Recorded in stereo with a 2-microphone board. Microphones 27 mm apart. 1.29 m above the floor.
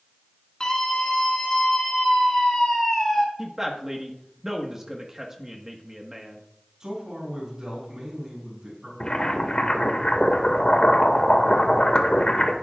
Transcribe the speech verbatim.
Keep back, lady. No one is gonna catch me and make me a man. So far we've dealt mainly with the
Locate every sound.
0.6 s a scream: 30° left (ahead or behind), 7.5 m; by 3.2 s 15° left (ahead or behind), 7.5 m
3.4 s a man speaking: 20° right (ahead or behind), 1.5 m
6.8 s a man speaking: 20° right (ahead or behind), 6.5 m
9.0 s boiling: 45° left (ahead or behind), 2.0 m